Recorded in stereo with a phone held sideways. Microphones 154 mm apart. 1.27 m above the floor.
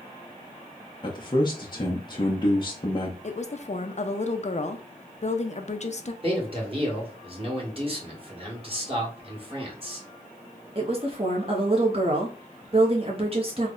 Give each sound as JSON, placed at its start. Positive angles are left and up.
{"t": 1.0, "sound": "a man speaking", "side_deg": 30, "distance_m": 0.6}
{"t": 3.2, "sound": "a woman speaking", "side_deg": 50, "distance_m": 0.5}
{"t": 6.2, "sound": "a man speaking", "side_deg": -40, "distance_m": 1.5}
{"t": 10.8, "sound": "a woman speaking", "side_deg": -40, "distance_m": 0.8}